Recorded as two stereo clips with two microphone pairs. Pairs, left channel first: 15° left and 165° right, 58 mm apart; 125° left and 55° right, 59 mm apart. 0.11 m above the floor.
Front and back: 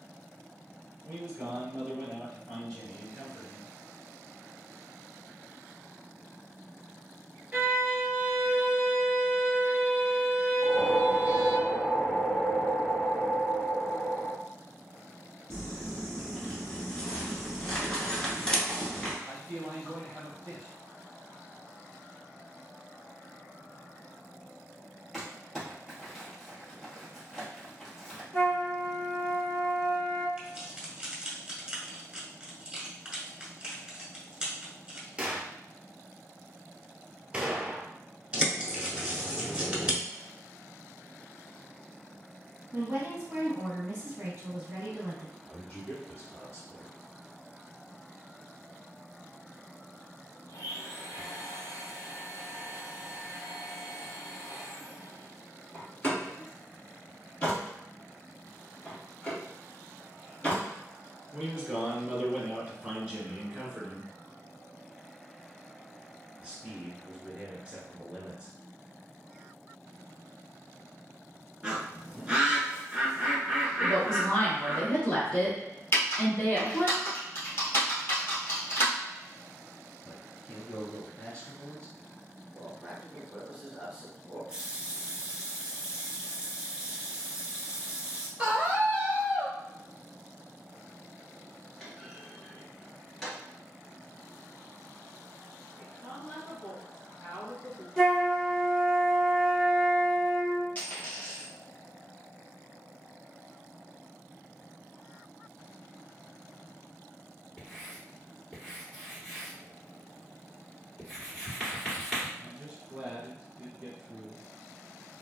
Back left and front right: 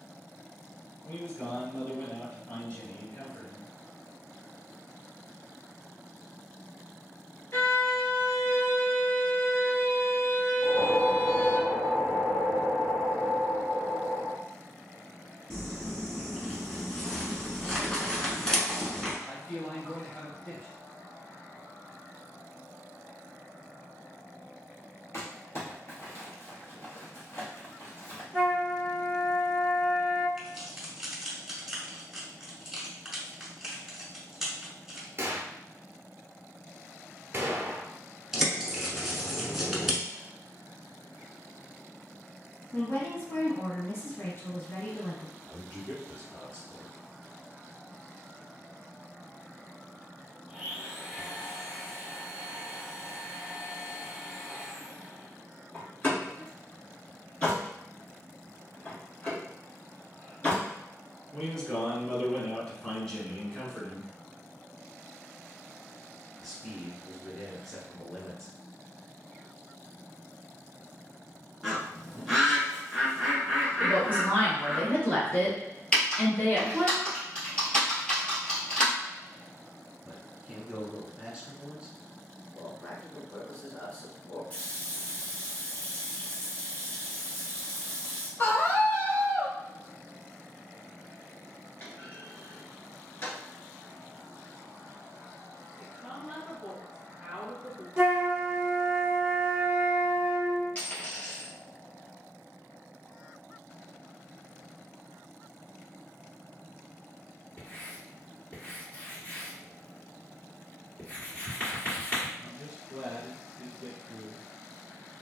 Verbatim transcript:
When he was gone, Mother went out to find Jenny and comfort him. I feel I'm going to have a fit. When weddings were in order, Missus Rachel was ready to let them. How did you get this passport? When he was gone, Mother went out to find Jimmy and comfort him. The speed was within acceptable limits. The boat was lying where they had left it, and they at once. Can you go a little faster, boys? For all practical purposes, I've support. Come like a boat out of the boat. I'm just glad to get through.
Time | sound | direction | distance
1.0 | a man speaking | 140° left | 1.7 m
7.5 | a violin | 140° left | 1.5 m
10.6 | a whoosh | 35° right | 0.7 m
15.5 | crumpling | 70° left | 1.1 m
19.2 | a man speaking | 70° left | 1.8 m
25.1 | crumpling | 100° left | 1.4 m
28.3 | a flute | 60° left | 1.8 m
30.4 | keys jangling | 125° right | 1.0 m
35.2 | a gunshot | 95° right | 0.5 m
38.3 | a bird | 130° right | 0.9 m
42.7 | a woman speaking | 145° left | 1.6 m
45.5 | a man speaking | 80° left | 1.9 m
50.5 | a blender | 20° left | 1.0 m
55.7 | a door slam | 75° left | 1.6 m
61.3 | a man speaking | 175° left | 1.1 m
66.4 | a man speaking | 170° right | 1.1 m
71.6 | a bird | 155° right | 1.4 m
73.8 | a woman speaking | 85° left | 1.9 m
75.9 | typing on a keyboard | 55° left | 1.5 m
80.0 | a man speaking | 10° right | 1.1 m
82.5 | a man speaking | 150° left | 1.2 m
84.5 | a running tap | 140° left | 0.9 m
88.4 | a scream | 145° left | 1.5 m
91.8 | a clunk | 95° left | 1.8 m
95.8 | a woman speaking | 15° left | 1.3 m
98.0 | a flute | 60° right | 1.1 m
100.8 | a dropped coin | 70° left | 1.3 m
107.6 | writing | 90° left | 2.0 m
112.4 | a man speaking | 105° right | 1.4 m